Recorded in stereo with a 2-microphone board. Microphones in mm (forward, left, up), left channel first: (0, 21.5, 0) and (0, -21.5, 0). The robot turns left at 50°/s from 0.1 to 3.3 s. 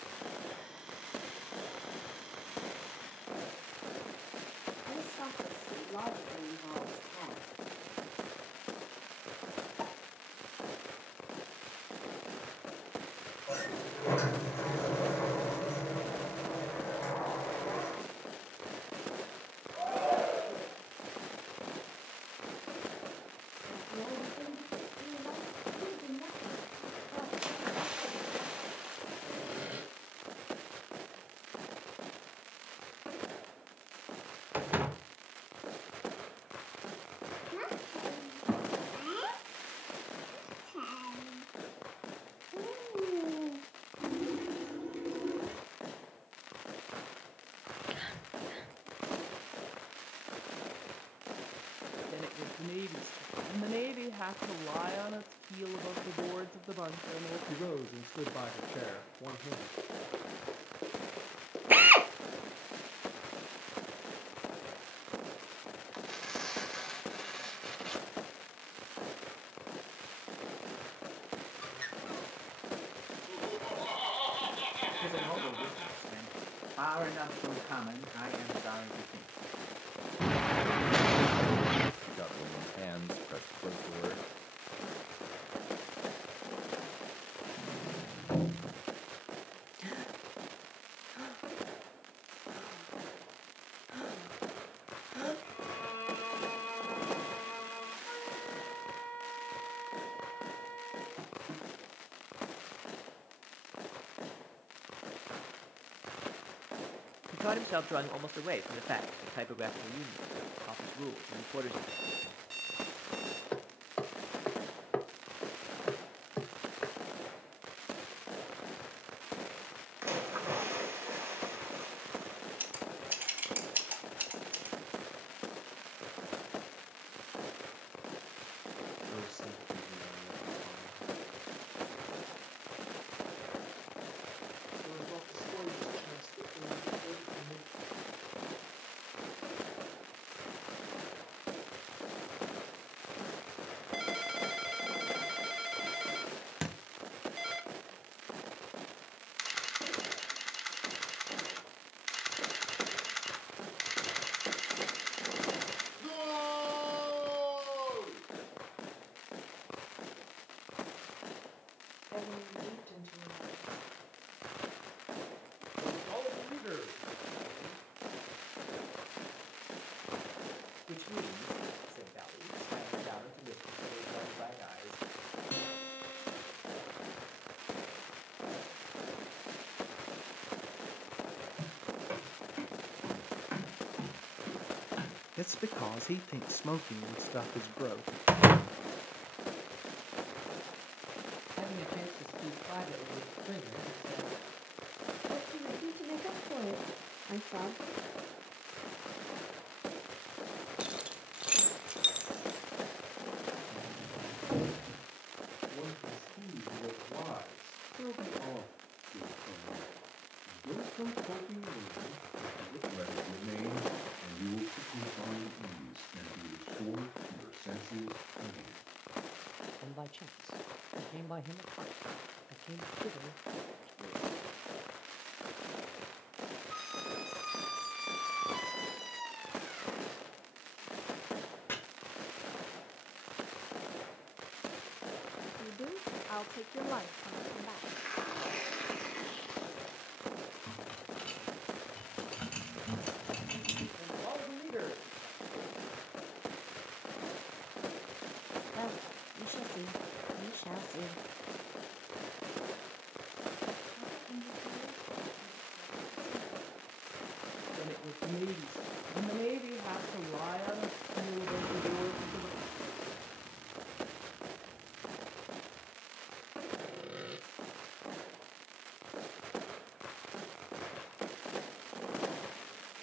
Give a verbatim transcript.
This suffix logically involves as. The Navy's turn, and the Navy has to lie on its heel above the boards of the bunker. She rose and stood by her chair, one hand. Tis a noble witness, and far enough from common, I am sorry to think. Got the woman's hands pressed close to her. He caught himself drawing almost away from the facts of typographical unions and office rules and reporters' no sympathy now with the fire. There was not the slightest chance that they would be able to make it. Agony leaped into her eyes. Then follow the leader, she called shrilly. Which means, said Bally, smiling down into Mistress of those young bright eyes. It's because he thinks smoking would stop his growth. Having a chance to speak privately with Springer, he said, "What can I do to make up for it?" I sobbed. One can see you look wise. Now be off, good Colonel, and don't come poking around. If you would let it remain, and you will quickly find ease and be restored to your senses again. Then by chance, there came by him a cart that came hither to fetch ale. If you do, I'll take your life when I come back. Then follow the leader, he cried shrilly. Well, we shall see. We shall see. Papa and his boys all through the crowd assembled. Then it was the Navy's turn, and the Navy has to lie on its heel above the boards of the...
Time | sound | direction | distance
4.9 | a woman speaking | 50° left (ahead or behind) | 3.5 m
9.8 | a pop | 10° right (ahead or behind) | 2 m
13.5 | a sliding door | 85° left | 5.5 m
19.7 | a shout | 15° right (ahead or behind) | 1.9 m
23.7 | a woman speaking | 25° left (ahead or behind) | 2.5 m
27.4 | a splash | 20° right (ahead or behind) | 1.2 m
29.2 | sawing | 35° right (ahead or behind) | 2.5 m
34.5 | a door slam | 45° right (ahead or behind) | 1.2 m
37.5 | a child speaking | 15° right (ahead or behind) | 1.6 m
44.0 | a splash | 30° right (ahead or behind) | 3.5 m
47.6 | whispering | 10° right (ahead or behind) | 0.6 m
52.1 | a woman speaking | 55° right (ahead or behind) | 0.8 m
57.5 | a man speaking | 45° left (ahead or behind) | 0.9 m
59.8 | running footsteps | 5° right (ahead or behind) | 1.9 m
61.7 | a drill | 50° right (ahead or behind) | 0.8 m
65.9 | tearing paper | 10° left (ahead or behind) | 0.9 m
71.6 | a bird | 35° left (ahead or behind) | 1.2 m
73.3 | laughter | 35° left (ahead or behind) | 3.5 m
75.0 | a man speaking | 55° right (ahead or behind) | 2.5 m
80.2 | an explosion | 10° left (ahead or behind) | 0.6 m
82.0 | a man speaking | 50° left (ahead or behind) | 0.9 m
87.6 | a sliding door | 80° left | 1.6 m
89.8 | a gasp | 20° right (ahead or behind) | 1.9 m
95.4 | a violin | 75° left (ahead or behind) | 5.5 m
98.0 | a flute | 35° left (ahead or behind) | 2 m
101.2 | tapping | 80° right | 1.7 m
107.3 | a man speaking | 60° right (ahead or behind) | 0.7 m
111.9 | an alarm clock | centre (ahead or behind) | 4.5 m
113.5 | hammering | 30° left (ahead or behind) | 0.9 m
120.0 | a splash | 75° right (ahead or behind) | 3.5 m
122.6 | scissors | 50° right (ahead or behind) | 1.4 m
129.1 | a man speaking | 10° right (ahead or behind) | 2 m
134.8 | a woman speaking | 15° right (ahead or behind) | 5.5 m
143.9 | a ringtone | 10° right (ahead or behind) | 1.2 m
146.6 | a thud | 15° right (ahead or behind) | 1.2 m
149.4 | a camera shutter | 5° left (ahead or behind) | 0.9 m
156.0 | a shout | 25° right (ahead or behind) | 5 m
162.1 | a woman speaking | 50° left (ahead or behind) | 4 m
165.8 | a man speaking | 30° right (ahead or behind) | 1.8 m
170.9 | a man speaking | 70° right (ahead or behind) | 2 m
175.5 | a guitar | 55° left (ahead or behind) | 1.1 m
181.6 | footsteps | 75° right (ahead or behind) | 5.5 m
185.4 | a man speaking | 60° left (ahead or behind) | 0.5 m
188.3 | a door slam | 50° right (ahead or behind) | 0.6 m
191.6 | a man speaking | 30° right (ahead or behind) | 1.8 m
195.3 | a woman speaking | 50° right (ahead or behind) | 2 m
200.8 | keys jangling | 25° right (ahead or behind) | 0.8 m
203.7 | a sliding door | 65° right (ahead or behind) | 3 m
205.7 | a man speaking | 25° left (ahead or behind) | 3 m
208.0 | a man speaking | 25° right (ahead or behind) | 2.5 m
212.9 | a man speaking | 25° right (ahead or behind) | 2.5 m
219.8 | a man speaking | 15° left (ahead or behind) | 0.8 m
226.7 | a squeak | 5° right (ahead or behind) | 1.2 m
231.7 | chopping | 55° left (ahead or behind) | 1.8 m
235.5 | a woman speaking | 60° left (ahead or behind) | 0.6 m
237.8 | tearing paper | 20° left (ahead or behind) | 3 m
240.7 | a rattle | 25° left (ahead or behind) | 1.6 m
244.0 | a man speaking | 70° right (ahead or behind) | 1.8 m
248.8 | a woman speaking | 60° left (ahead or behind) | 0.9 m
254.0 | a woman speaking | 65° left (ahead or behind) | 4 m
257.8 | a woman speaking | 80° right | 1.4 m
261.5 | an explosion | 45° right (ahead or behind) | 4 m
266.7 | sawing | 30° right (ahead or behind) | 1.0 m